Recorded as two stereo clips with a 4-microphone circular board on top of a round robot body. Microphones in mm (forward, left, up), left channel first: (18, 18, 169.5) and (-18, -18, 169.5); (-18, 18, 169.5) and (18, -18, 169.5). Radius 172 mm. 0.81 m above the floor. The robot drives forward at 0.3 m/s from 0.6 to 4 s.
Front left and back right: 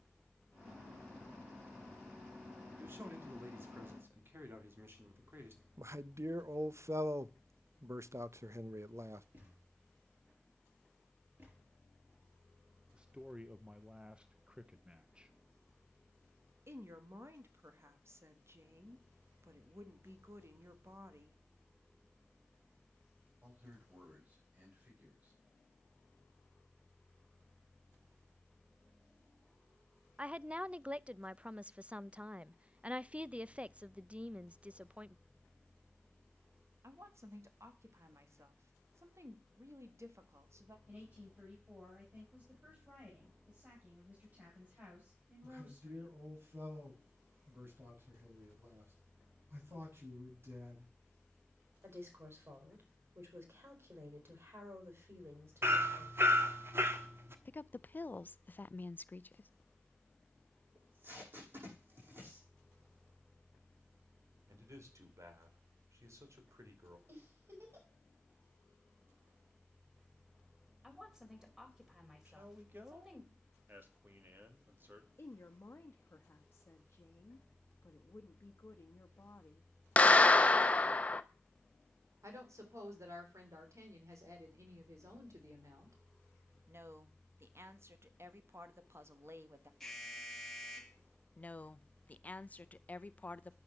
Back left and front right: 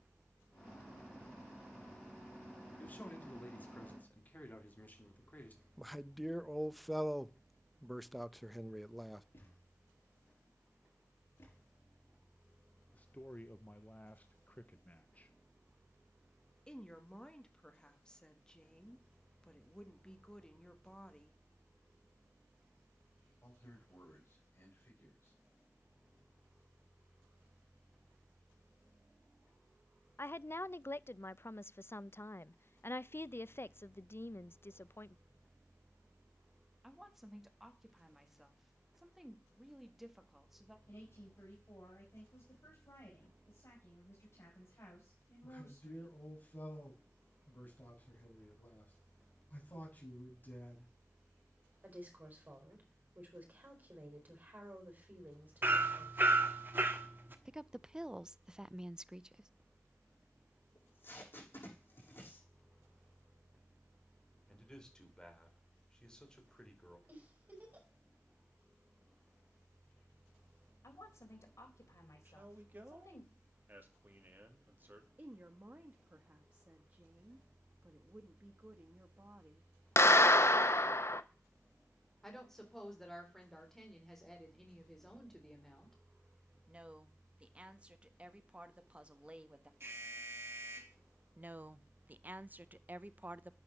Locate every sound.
2.8 s a man speaking: 170° right, 2.5 m
5.8 s a man speaking: 135° right, 0.7 m
9.3 s a thud: 175° left, 7 m
12.9 s a man speaking: 170° left, 1.0 m
16.7 s a woman speaking: 155° right, 1.7 m
23.4 s a man speaking: straight behind, 5.5 m
30.2 s a woman speaking: 165° left, 0.5 m
36.8 s a woman speaking: 130° right, 2 m
40.9 s a woman speaking: 170° left, 5 m
45.4 s a man speaking: 170° right, 7 m
51.8 s a woman speaking: 100° right, 4.5 m
55.6 s hammering: 95° right, 1.2 m
57.5 s a woman speaking: 25° left, 0.6 m
60.8 s tape being pulled: straight behind, 7.5 m
64.5 s a man speaking: 150° right, 3.5 m
67.1 s a giggle: 100° right, 4.5 m
70.8 s a woman speaking: 145° left, 4 m
72.2 s a man speaking: 90° right, 2.5 m
75.2 s a woman speaking: 5° left, 1.1 m
80.0 s a clap: 110° left, 0.8 m
82.2 s a woman speaking: 145° right, 3.5 m
86.7 s a woman speaking: 110° right, 1.6 m
89.8 s an alarm: 35° right, 2.5 m
91.4 s a woman speaking: 5° right, 0.9 m